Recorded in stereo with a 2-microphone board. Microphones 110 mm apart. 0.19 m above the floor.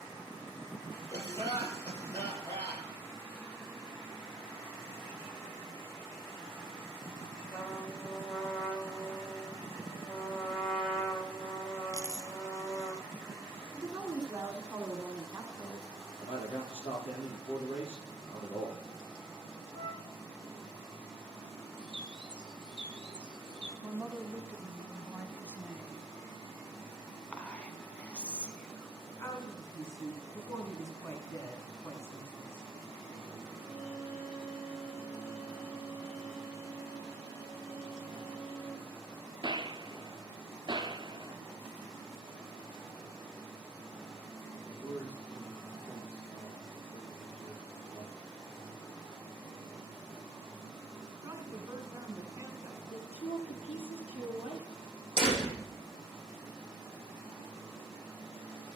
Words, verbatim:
I'd have to stop ending before the race? Not at all. My mother looked at me and wiped his name. I miss you. I was conceived before he was quite dead, quite simple.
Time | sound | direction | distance
1.1 | laughter | 25° left (ahead or behind) | 5.5 m
7.5 | a trumpet | 10° left (ahead or behind) | 3.5 m
11.9 | a dropped coin | 35° right (ahead or behind) | 0.7 m
13.7 | a woman speaking | 25° right (ahead or behind) | 1.2 m
15.6 | a man speaking | 65° left (ahead or behind) | 4 m
19.7 | a flute | 55° left (ahead or behind) | 1.2 m
21.8 | a bird | 50° right (ahead or behind) | 1.7 m
23.8 | a woman speaking | 15° right (ahead or behind) | 1.2 m
27.3 | whispering | 10° left (ahead or behind) | 1.4 m
29.2 | a woman speaking | 25° left (ahead or behind) | 1.7 m
33.5 | a violin | 20° left (ahead or behind) | 5 m
39.4 | a gunshot | 45° right (ahead or behind) | 0.9 m
44.7 | a man speaking | 35° left (ahead or behind) | 7 m
51.2 | a woman speaking | 30° right (ahead or behind) | 1.4 m
52.9 | a woman speaking | 65° left (ahead or behind) | 3.5 m
55.2 | a door slam | 50° left (ahead or behind) | 5.5 m